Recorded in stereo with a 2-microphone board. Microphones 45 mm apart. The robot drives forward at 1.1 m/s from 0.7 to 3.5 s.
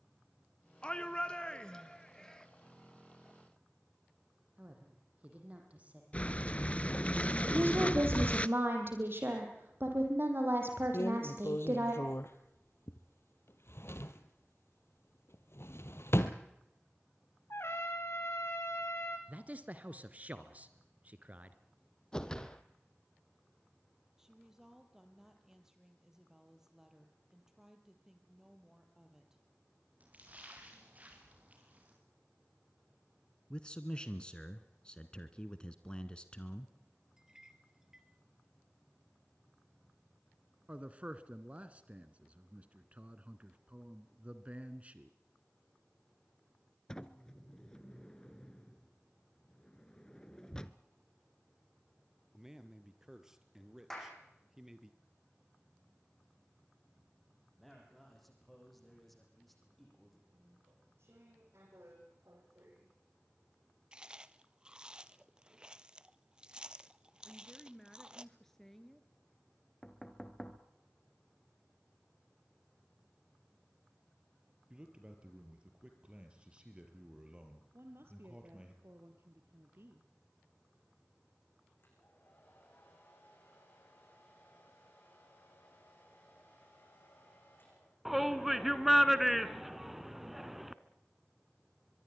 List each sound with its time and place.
0.8 s a shout: 25° left (ahead or behind), 1.1 m; by 2.5 s 15° left (ahead or behind), 2 m
4.6 s a woman speaking: 30° right (ahead or behind), 6 m
6.1 s breathing: 30° left (ahead or behind), 0.6 m
7.5 s a woman speaking: 55° right (ahead or behind), 5.5 m
10.9 s a drawer: 70° left (ahead or behind), 1.5 m
17.5 s a trumpet: 65° left (ahead or behind), 2.5 m
19.3 s a man speaking: 35° right (ahead or behind), 1.8 m
22.1 s a whoosh: 15° left (ahead or behind), 1.3 m
24.2 s a woman speaking: 10° right (ahead or behind), 3.5 m
30.0 s a splash: 35° right (ahead or behind), 5.5 m
33.5 s a man speaking: 20° left (ahead or behind), 1.2 m
37.2 s a clink: 10° right (ahead or behind), 2 m
40.7 s a man speaking: 30° right (ahead or behind), 1.2 m
46.9 s a sliding door: 15° left (ahead or behind), 1.0 m
52.3 s a man speaking: 10° right (ahead or behind), 2 m
53.9 s a clap: 10° left (ahead or behind), 7 m
57.6 s a man speaking: 5° left (ahead or behind), 7.5 m
60.3 s chewing: 70° right (ahead or behind), 6.5 m
63.9 s chewing: 20° right (ahead or behind), 0.7 m
67.2 s a woman speaking: 10° left (ahead or behind), 1.8 m
69.8 s knocking: 10° left (ahead or behind), 1.6 m
74.7 s a man speaking: 20° right (ahead or behind), 3.5 m
77.7 s a woman speaking: 60° right (ahead or behind), 2.5 m
81.8 s a hair dryer: 55° left (ahead or behind), 9.5 m
88.0 s a shout: 5° right (ahead or behind), 1.1 m